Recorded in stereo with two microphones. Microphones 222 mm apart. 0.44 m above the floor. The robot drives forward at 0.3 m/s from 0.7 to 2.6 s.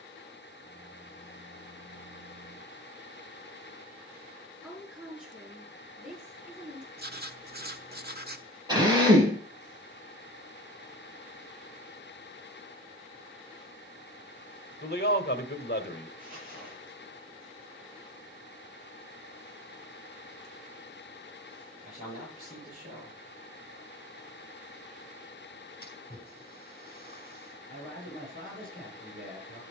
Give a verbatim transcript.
On the contrary, this is an So they all got a good leathery. I shall now proceed to show. I arrived at my father's camp in Gaeta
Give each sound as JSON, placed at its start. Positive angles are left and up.
{"t": 4.6, "sound": "a woman speaking", "side_deg": -5, "distance_m": 8.5}
{"t": 7.0, "sound": "writing", "side_deg": -45, "distance_m": 1.1}
{"t": 8.7, "sound": "a drill", "side_deg": -20, "distance_m": 6.0}
{"t": 14.8, "sound": "a man speaking", "side_deg": 50, "distance_m": 1.9}
{"t": 16.2, "sound": "crumpling", "side_deg": -40, "distance_m": 9.0}
{"t": 21.8, "sound": "a man speaking", "side_deg": -40, "distance_m": 8.0}
{"t": 25.8, "sound": "a splash", "side_deg": 45, "distance_m": 4.5}
{"t": 27.7, "sound": "a man speaking", "side_deg": -40, "distance_m": 7.5}